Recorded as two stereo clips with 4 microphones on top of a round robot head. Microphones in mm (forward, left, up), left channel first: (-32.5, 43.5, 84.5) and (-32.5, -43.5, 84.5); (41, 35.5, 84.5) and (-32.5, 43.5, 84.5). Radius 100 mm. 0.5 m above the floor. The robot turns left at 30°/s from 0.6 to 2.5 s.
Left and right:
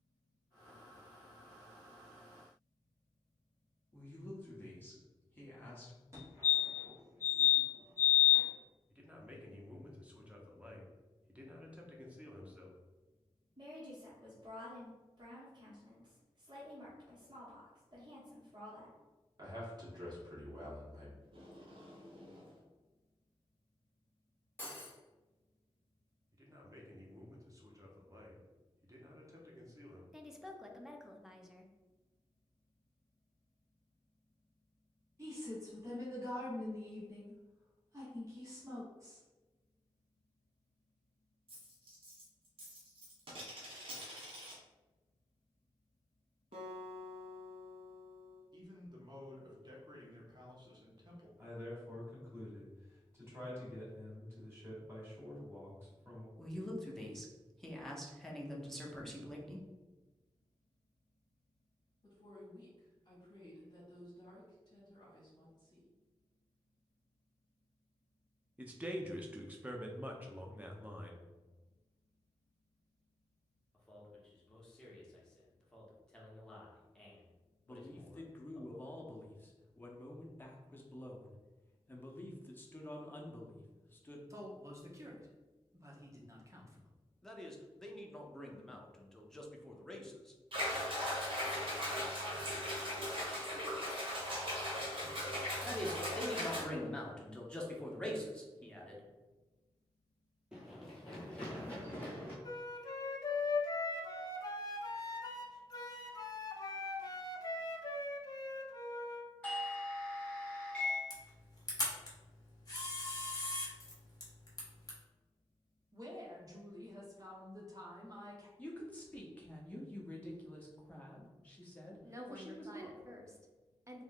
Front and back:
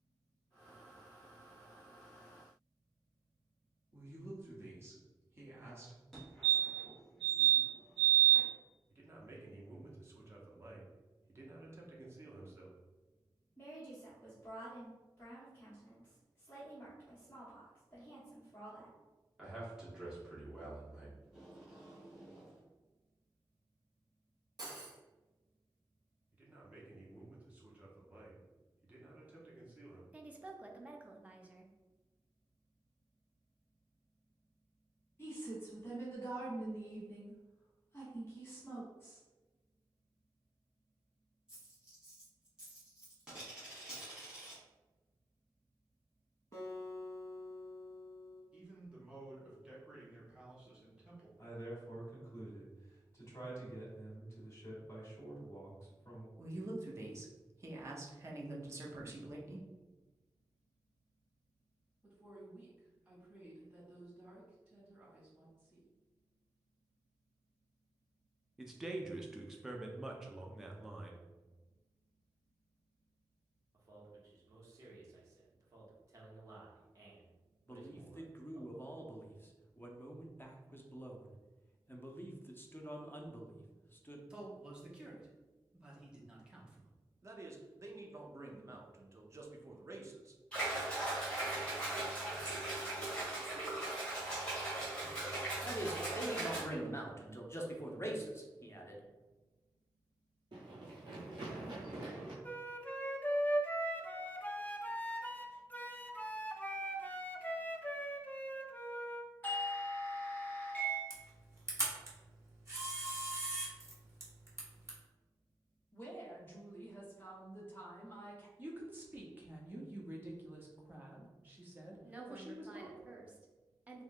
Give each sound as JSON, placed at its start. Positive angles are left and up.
{"t": 3.9, "sound": "a woman speaking", "azimuth_deg": 145, "distance_m": 1.5}
{"t": 6.1, "sound": "a fire alarm", "azimuth_deg": -90, "distance_m": 1.8}
{"t": 8.9, "sound": "a man speaking", "azimuth_deg": -160, "distance_m": 1.1}
{"t": 13.6, "sound": "a woman speaking", "azimuth_deg": -70, "distance_m": 1.2}
{"t": 19.4, "sound": "a man speaking", "azimuth_deg": -105, "distance_m": 1.9}
{"t": 21.2, "sound": "tape being pulled", "azimuth_deg": -105, "distance_m": 1.2}
{"t": 24.6, "sound": "cutlery clinking", "azimuth_deg": 155, "distance_m": 1.6}
{"t": 26.3, "sound": "a man speaking", "azimuth_deg": -125, "distance_m": 1.2}
{"t": 30.1, "sound": "a woman speaking", "azimuth_deg": -165, "distance_m": 0.7}
{"t": 35.2, "sound": "a woman speaking", "azimuth_deg": -50, "distance_m": 1.7}
{"t": 41.5, "sound": "a dropped coin", "azimuth_deg": -105, "distance_m": 1.5}
{"t": 46.5, "sound": "a guitar", "azimuth_deg": -70, "distance_m": 0.9}
{"t": 48.5, "sound": "a man speaking", "azimuth_deg": -110, "distance_m": 1.3}
{"t": 51.4, "sound": "a man speaking", "azimuth_deg": -40, "distance_m": 1.6}
{"t": 56.4, "sound": "a woman speaking", "azimuth_deg": 175, "distance_m": 1.1}
{"t": 62.0, "sound": "a woman speaking", "azimuth_deg": 105, "distance_m": 1.8}
{"t": 68.6, "sound": "a man speaking", "azimuth_deg": -115, "distance_m": 0.6}
{"t": 73.7, "sound": "a man speaking", "azimuth_deg": 170, "distance_m": 1.6}
{"t": 77.7, "sound": "a man speaking", "azimuth_deg": 35, "distance_m": 0.8}
{"t": 84.3, "sound": "a man speaking", "azimuth_deg": -115, "distance_m": 1.1}
{"t": 87.2, "sound": "a man speaking", "azimuth_deg": 170, "distance_m": 0.9}
{"t": 90.5, "sound": "a splash", "azimuth_deg": -85, "distance_m": 1.6}
{"t": 95.6, "sound": "a man speaking", "azimuth_deg": 15, "distance_m": 0.9}
{"t": 100.5, "sound": "running footsteps", "azimuth_deg": -170, "distance_m": 0.8}
{"t": 102.4, "sound": "a flute", "azimuth_deg": 55, "distance_m": 0.6}
{"t": 109.4, "sound": "a doorbell", "azimuth_deg": 25, "distance_m": 1.2}
{"t": 111.1, "sound": "a camera shutter", "azimuth_deg": 130, "distance_m": 1.6}
{"t": 115.9, "sound": "a woman speaking", "azimuth_deg": -60, "distance_m": 0.9}
{"t": 118.6, "sound": "a woman speaking", "azimuth_deg": 145, "distance_m": 1.2}
{"t": 122.0, "sound": "a woman speaking", "azimuth_deg": -125, "distance_m": 0.8}